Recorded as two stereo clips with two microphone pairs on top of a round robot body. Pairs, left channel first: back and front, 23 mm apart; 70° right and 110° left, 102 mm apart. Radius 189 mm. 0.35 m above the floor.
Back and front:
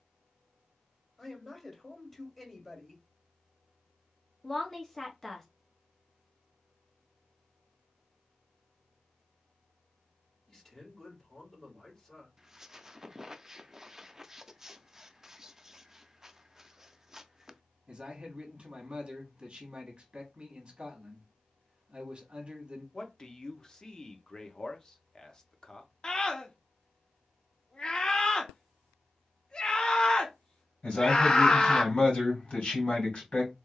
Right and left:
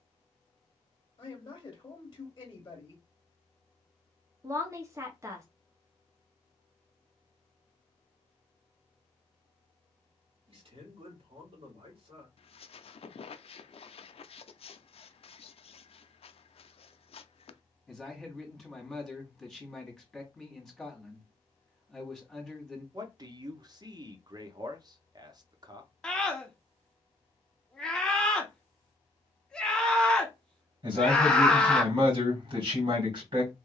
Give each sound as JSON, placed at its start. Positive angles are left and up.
{"t": 1.2, "sound": "a man speaking", "azimuth_deg": -110, "distance_m": 1.5}
{"t": 4.4, "sound": "a woman speaking", "azimuth_deg": 110, "distance_m": 1.1}
{"t": 10.5, "sound": "a man speaking", "azimuth_deg": 115, "distance_m": 2.5}
{"t": 12.4, "sound": "a squeak", "azimuth_deg": -70, "distance_m": 0.6}
{"t": 17.9, "sound": "a man speaking", "azimuth_deg": 10, "distance_m": 1.6}
{"t": 22.9, "sound": "a man speaking", "azimuth_deg": 130, "distance_m": 1.1}
{"t": 26.0, "sound": "a scream", "azimuth_deg": -145, "distance_m": 1.2}
{"t": 30.8, "sound": "a man speaking", "azimuth_deg": 155, "distance_m": 2.5}